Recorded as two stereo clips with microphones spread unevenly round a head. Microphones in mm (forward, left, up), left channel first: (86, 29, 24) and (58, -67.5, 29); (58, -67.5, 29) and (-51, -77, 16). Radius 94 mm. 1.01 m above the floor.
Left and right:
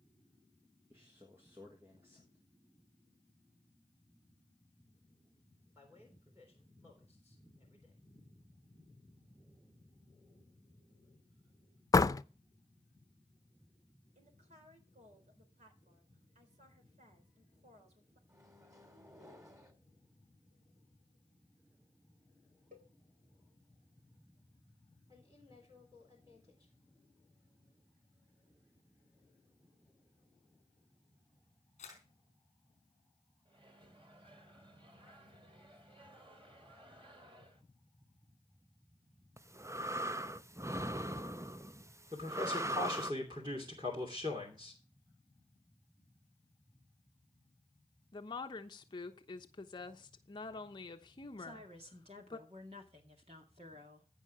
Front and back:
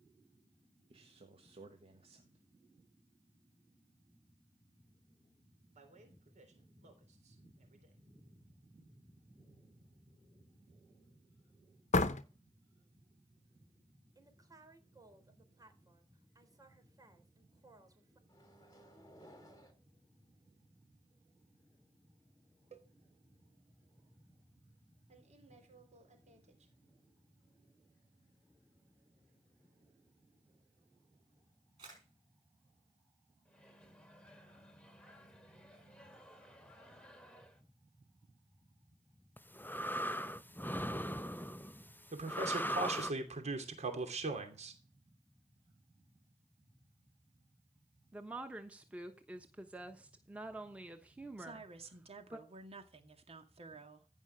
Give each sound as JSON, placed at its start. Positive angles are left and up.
{"t": 0.9, "sound": "a man speaking", "azimuth_deg": 180, "distance_m": 1.4}
{"t": 5.8, "sound": "a man speaking", "azimuth_deg": 175, "distance_m": 3.5}
{"t": 11.9, "sound": "a door slam", "azimuth_deg": 20, "distance_m": 0.7}
{"t": 14.2, "sound": "a woman speaking", "azimuth_deg": -120, "distance_m": 3.5}
{"t": 18.3, "sound": "a microwave", "azimuth_deg": -50, "distance_m": 3.0}
{"t": 22.7, "sound": "a cowbell", "azimuth_deg": -150, "distance_m": 1.2}
{"t": 25.1, "sound": "a woman speaking", "azimuth_deg": -175, "distance_m": 4.0}
{"t": 31.8, "sound": "a camera shutter", "azimuth_deg": 120, "distance_m": 4.5}
{"t": 33.5, "sound": "a microwave", "azimuth_deg": -75, "distance_m": 2.5}
{"t": 39.4, "sound": "breathing", "azimuth_deg": -65, "distance_m": 0.5}
{"t": 42.1, "sound": "a man speaking", "azimuth_deg": -170, "distance_m": 2.5}
{"t": 48.1, "sound": "a woman speaking", "azimuth_deg": 110, "distance_m": 1.0}
{"t": 51.4, "sound": "a woman speaking", "azimuth_deg": -150, "distance_m": 2.0}